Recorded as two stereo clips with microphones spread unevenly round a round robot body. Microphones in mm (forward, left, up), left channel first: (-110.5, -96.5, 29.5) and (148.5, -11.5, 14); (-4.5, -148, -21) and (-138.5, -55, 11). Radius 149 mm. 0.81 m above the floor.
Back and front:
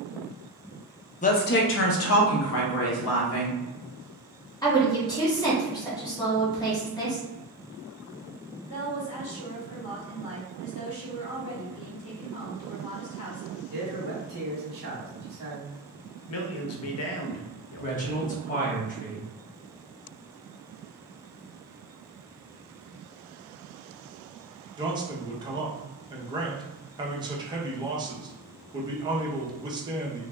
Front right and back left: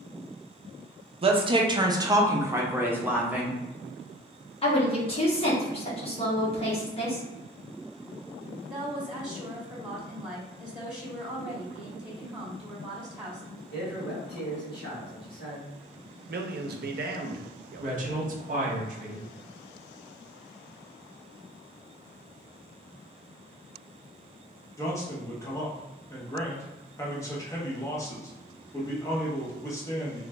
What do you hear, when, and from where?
1.2 s a woman speaking: 175° left, 0.5 m; by 3.6 s 130° right, 1.4 m
4.6 s a woman speaking: 85° right, 1.3 m
8.7 s a woman speaking: 130° right, 1.9 m
13.7 s a man speaking: 20° right, 1.8 m
16.3 s a man speaking: 170° left, 0.6 m
17.8 s a man speaking: 150° left, 1.0 m
24.8 s a man speaking: 30° right, 0.8 m